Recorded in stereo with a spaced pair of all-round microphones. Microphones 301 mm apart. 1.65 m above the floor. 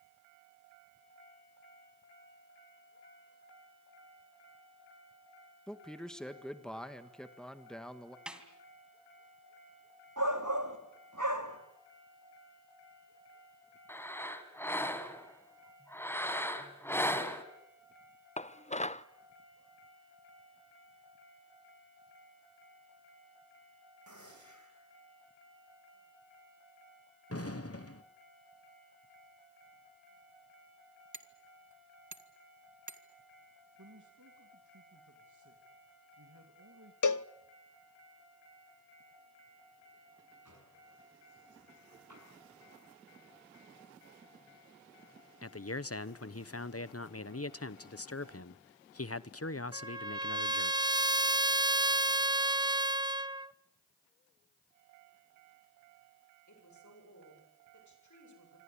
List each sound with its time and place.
5.7 s a man speaking: centre (ahead or behind), 1.6 m
8.3 s a snare drum: 5° right (ahead or behind), 2.5 m
10.2 s a shout: 80° right, 3 m
13.9 s breathing: 10° left (ahead or behind), 1.9 m
18.4 s dishes clattering: 25° left (ahead or behind), 0.6 m
24.1 s a gunshot: 75° right (ahead or behind), 5.5 m
27.3 s an explosion: 50° left (ahead or behind), 1.3 m
31.1 s hammering: 75° right (ahead or behind), 1.5 m
33.8 s a man speaking: 75° right (ahead or behind), 2.5 m
37.0 s a cowbell: 80° left, 0.6 m
40.5 s a drawer: 80° right, 8 m
45.4 s a man speaking: 50° left (ahead or behind), 0.9 m
49.7 s a trumpet: 15° right (ahead or behind), 0.6 m
56.5 s a woman speaking: 75° left (ahead or behind), 8 m